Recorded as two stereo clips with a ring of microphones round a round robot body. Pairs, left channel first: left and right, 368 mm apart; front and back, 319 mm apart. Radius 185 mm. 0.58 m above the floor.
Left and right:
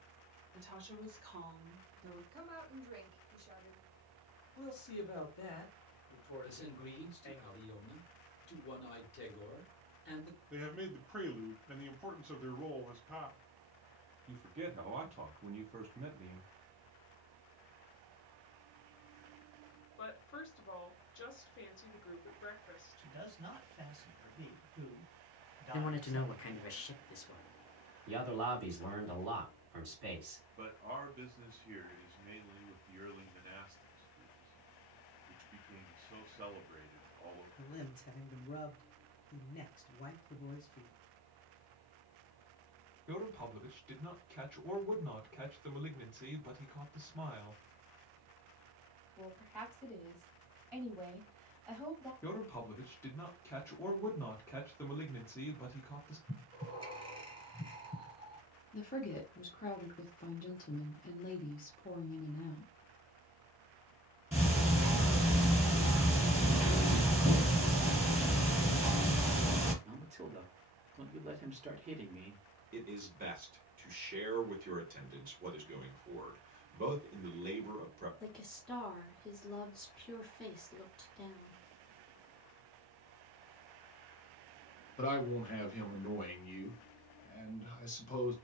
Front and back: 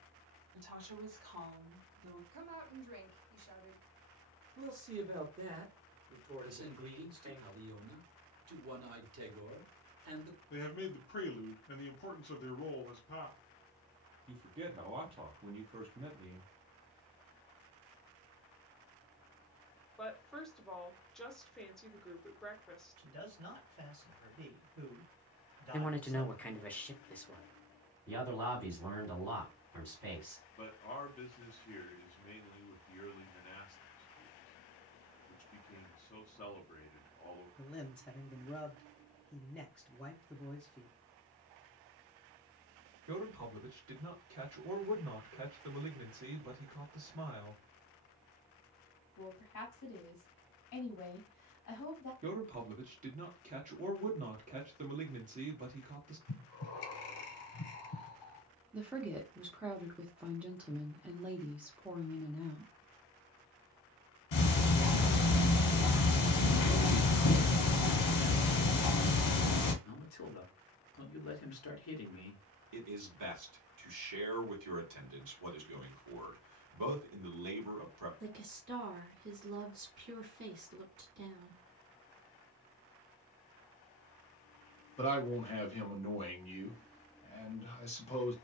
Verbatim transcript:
Natasha was calm. There were... Come out and drink, he shouted. We'll see about that, the tortoise agreed, Steinaglione, to one-eyed Tegor, and the... They have made the prelude and the importance of their role as pal. You forget how I talked when you first met me. But first of all, just fancy the group at breakfast. She does not fancy Perdee, who... They wanted to know what kind of a ship this was. The other lobbies learned a lot from space. But our business here is mainly with the early monastic schools, which became so celebrated all over. The limbs having been rubbed, he next wiped the boy's feet. Fyodor Pavlovich did not catch or would not catch the malignancy, but he caught the smile. Well, perhaps it is. Anyway, I hope that... Fyodor Pavlovich did not catch or would not catch the malignancy, but he caught the... The frigate was crowded with fine gentlemen and ladies pouring in and out. Now, Matilda, don't you let him start hitting me. It is best to share with your attendants what is going forward, both in the labor of prep... Like a star, his love's pure face looked down. But I won't have him annoying you, and I suppose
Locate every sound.
0.5 s a woman speaking: 165° right, 1.7 m; by 2.2 s 135° right, 0.9 m
2.3 s a woman speaking: 165° right, 1.9 m
4.6 s a man speaking: 120° left, 0.9 m
6.4 s a man speaking: 145° left, 1.1 m
10.5 s a man speaking: 5° right, 0.7 m
14.3 s a man speaking: 130° right, 0.6 m
20.0 s a woman speaking: 85° left, 0.7 m
23.0 s a man speaking: 165° right, 2.0 m
25.7 s a man speaking: 80° left, 0.7 m
28.1 s a man speaking: 95° right, 1.9 m
30.6 s a man speaking: 45° right, 0.6 m
37.6 s a man speaking: 80° left, 0.6 m
43.1 s a man speaking: 175° right, 1.8 m
49.2 s a woman speaking: 10° right, 1.3 m
52.2 s a man speaking: 165° left, 1.0 m
56.3 s breathing: 15° right, 1.0 m
58.7 s a woman speaking: 100° left, 0.7 m
64.3 s ticking: 5° right, 1.1 m
69.8 s a man speaking: 25° right, 0.9 m
72.7 s a man speaking: 155° right, 1.2 m
78.2 s a woman speaking: 175° left, 1.7 m
85.0 s a man speaking: 45° left, 1.0 m